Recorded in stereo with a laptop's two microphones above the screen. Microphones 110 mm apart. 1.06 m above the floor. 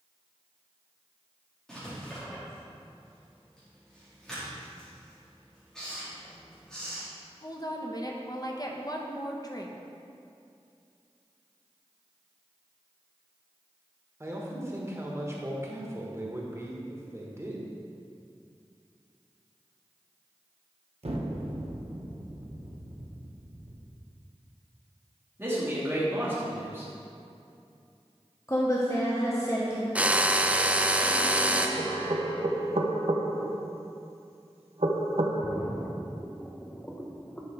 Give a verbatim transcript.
Hold on a minute while I get one more drink. I often think how much more careful they would be if they did. This will be a great boss to use. Combeferre has said to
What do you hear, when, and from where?
1.7 s writing: 5° left (ahead or behind), 2 m
7.4 s a woman speaking: 35° left (ahead or behind), 1.0 m
14.2 s a man speaking: 25° right (ahead or behind), 1.3 m
21.0 s an explosion: 65° right (ahead or behind), 0.9 m
25.4 s a man speaking: 20° right (ahead or behind), 1.5 m
28.5 s a woman speaking: 30° left (ahead or behind), 0.8 m
29.9 s a drill: 10° right (ahead or behind), 0.6 m
31.8 s knocking: 65° right (ahead or behind), 0.8 m
35.4 s a splash: 10° left (ahead or behind), 0.6 m